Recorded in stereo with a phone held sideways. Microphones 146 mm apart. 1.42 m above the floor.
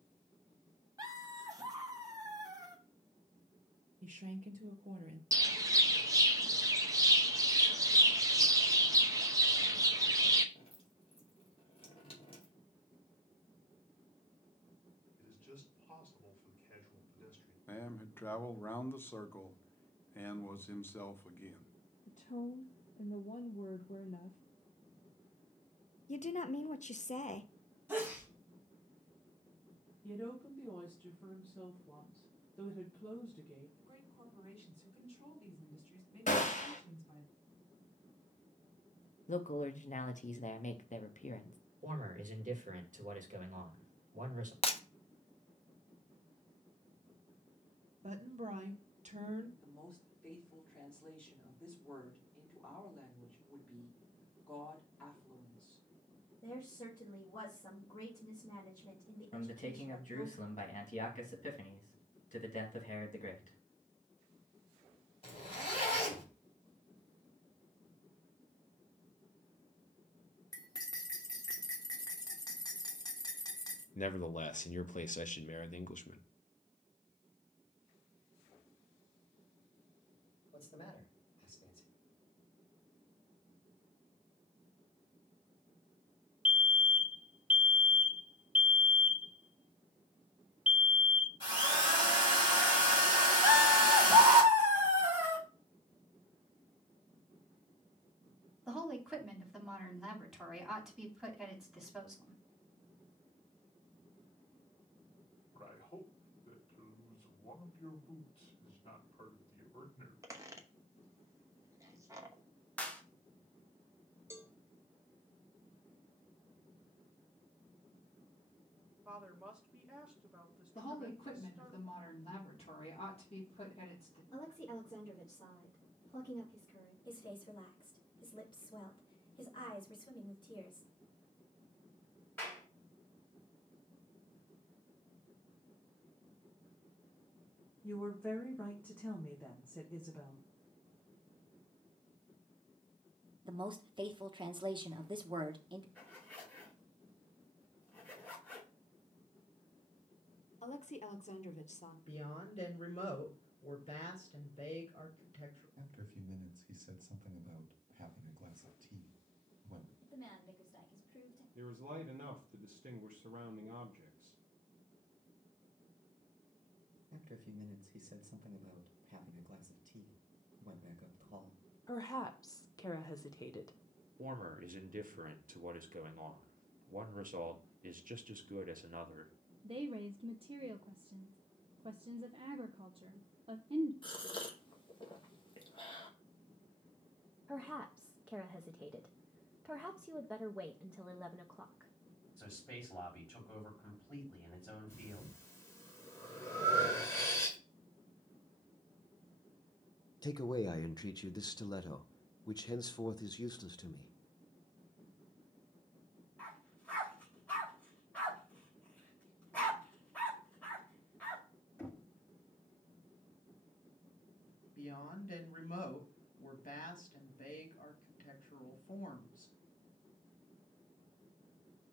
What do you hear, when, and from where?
1.0 s laughter: 25° right (ahead or behind), 1.5 m
4.0 s a woman speaking: 65° right (ahead or behind), 0.8 m
5.3 s a bird: 25° right (ahead or behind), 0.7 m
10.6 s dripping: 40° left (ahead or behind), 2 m
15.2 s a man speaking: 15° left (ahead or behind), 4 m
17.7 s a man speaking: 15° left (ahead or behind), 0.9 m
22.1 s a woman speaking: 60° left (ahead or behind), 0.7 m
26.1 s a woman speaking: 60° left (ahead or behind), 0.6 m
27.9 s a sneeze: 15° right (ahead or behind), 2.5 m
30.0 s a woman speaking: 15° left (ahead or behind), 1.6 m
33.8 s a woman speaking: 45° left (ahead or behind), 4 m
36.3 s a gunshot: 60° left (ahead or behind), 1.1 m
39.3 s a woman speaking: 60° left (ahead or behind), 0.7 m
41.8 s a man speaking: 65° right (ahead or behind), 1.6 m
44.6 s breaking glass: 45° left (ahead or behind), 0.7 m
48.0 s a woman speaking: 60° right (ahead or behind), 1.1 m
49.6 s a woman speaking: 5° left (ahead or behind), 2.5 m
56.4 s a woman speaking: 30° left (ahead or behind), 2.5 m
59.3 s a man speaking: 60° left (ahead or behind), 2 m
65.2 s a zipper: 45° left (ahead or behind), 3 m
70.5 s cutlery clinking: 30° left (ahead or behind), 1.0 m
74.0 s a man speaking: 65° left (ahead or behind), 0.7 m
80.5 s a man speaking: 40° left (ahead or behind), 3.5 m
86.5 s a fire alarm: 10° right (ahead or behind), 0.7 m
91.4 s a drill: 40° left (ahead or behind), 3.5 m
93.4 s laughter: 15° right (ahead or behind), 1.9 m
98.7 s a woman speaking: 5° right (ahead or behind), 2.5 m
105.5 s a man speaking: 40° left (ahead or behind), 4 m
110.2 s a squeak: 25° right (ahead or behind), 1.0 m
112.8 s a clap: 10° left (ahead or behind), 0.9 m
114.3 s a cowbell: 15° right (ahead or behind), 0.7 m
119.0 s a woman speaking: 5° right (ahead or behind), 1.9 m
120.8 s a woman speaking: 45° left (ahead or behind), 2 m
124.3 s a woman speaking: 25° left (ahead or behind), 3 m
127.0 s a woman speaking: 35° left (ahead or behind), 2.5 m
132.4 s a clap: 15° left (ahead or behind), 4 m
137.8 s a woman speaking: 15° left (ahead or behind), 1.4 m
143.4 s a woman speaking: 35° right (ahead or behind), 1.0 m
145.9 s a zipper: 10° left (ahead or behind), 3 m
150.6 s a woman speaking: 55° left (ahead or behind), 0.9 m
152.1 s a woman speaking: 50° left (ahead or behind), 4 m
155.8 s a man speaking: 70° right (ahead or behind), 1.8 m
160.0 s a woman speaking: 25° left (ahead or behind), 2.5 m
161.6 s a man speaking: 80° right, 1.1 m
167.1 s a man speaking: 75° right (ahead or behind), 1.5 m
171.9 s a woman speaking: 25° left (ahead or behind), 0.8 m
174.2 s a man speaking: 75° right (ahead or behind), 1.0 m
179.6 s a woman speaking: 45° right (ahead or behind), 0.6 m
184.0 s a gasp: 35° left (ahead or behind), 1.2 m
187.5 s a woman speaking: 10° right (ahead or behind), 0.8 m
192.4 s a man speaking: 15° left (ahead or behind), 4 m
194.9 s breathing: 20° left (ahead or behind), 1.3 m
200.2 s a man speaking: 30° left (ahead or behind), 0.6 m
206.4 s a dog barking: 10° left (ahead or behind), 2.5 m
211.8 s knocking: 10° left (ahead or behind), 1.5 m
214.8 s a woman speaking: 70° left (ahead or behind), 1.8 m